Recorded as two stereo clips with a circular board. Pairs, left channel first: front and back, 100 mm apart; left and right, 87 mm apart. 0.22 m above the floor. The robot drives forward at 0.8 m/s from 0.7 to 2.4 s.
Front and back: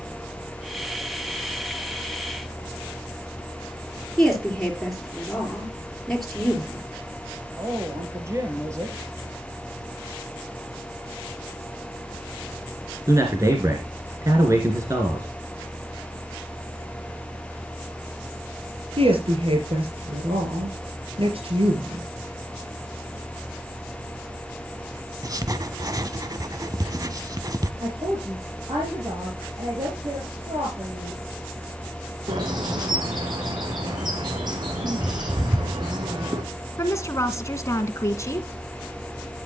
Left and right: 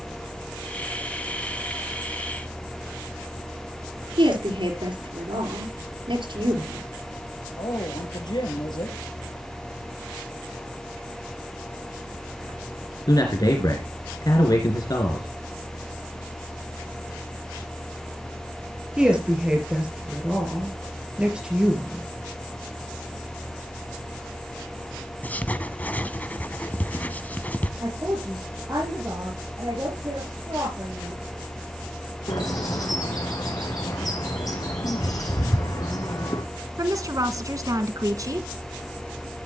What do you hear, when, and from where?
4.2 s a woman speaking: 85° right, 5 m
7.6 s a woman speaking: 120° left, 4 m
13.1 s a man speaking: 125° left, 2.5 m
19.0 s a woman speaking: 170° right, 3.5 m
25.2 s writing: 150° left, 1.0 m
27.8 s a woman speaking: 140° right, 4.5 m
32.3 s a bird: 135° left, 3 m
36.8 s a woman speaking: 55° right, 1.7 m